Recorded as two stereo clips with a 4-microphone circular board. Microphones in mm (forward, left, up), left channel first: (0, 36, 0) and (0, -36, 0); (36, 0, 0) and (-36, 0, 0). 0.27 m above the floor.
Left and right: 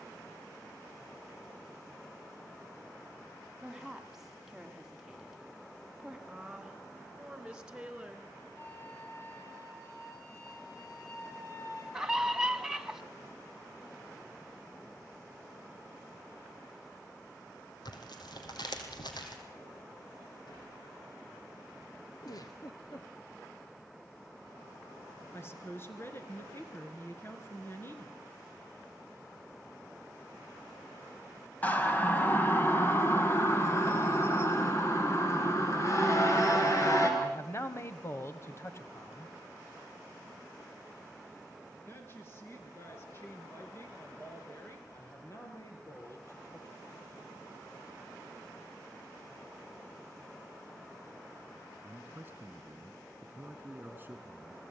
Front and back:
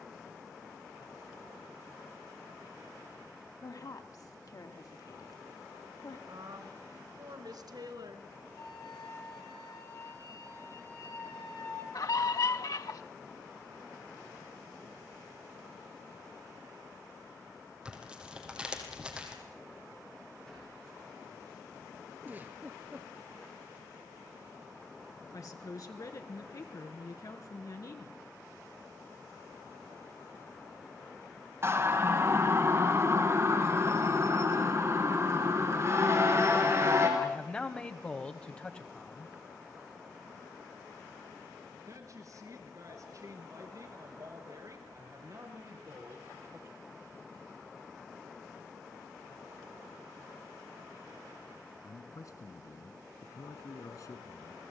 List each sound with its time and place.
3.6 s a woman speaking: 10° right, 2.5 m
6.3 s a woman speaking: 170° right, 2.5 m
8.6 s a flute: 45° left, 8 m
11.9 s a scream: 10° right, 1.6 m
17.9 s tearing paper: 105° left, 3.5 m
20.5 s a sliding door: 85° left, 9 m
22.2 s a giggle: 115° left, 2 m
25.3 s a woman speaking: 35° left, 3 m
31.6 s a siren: 145° left, 2 m; by 37.1 s 130° left, 5.5 m
37.2 s a man speaking: 70° left, 1.6 m
41.9 s a woman speaking: 145° left, 5 m
44.9 s a man speaking: 135° left, 6.5 m
51.8 s a man speaking: 25° right, 3 m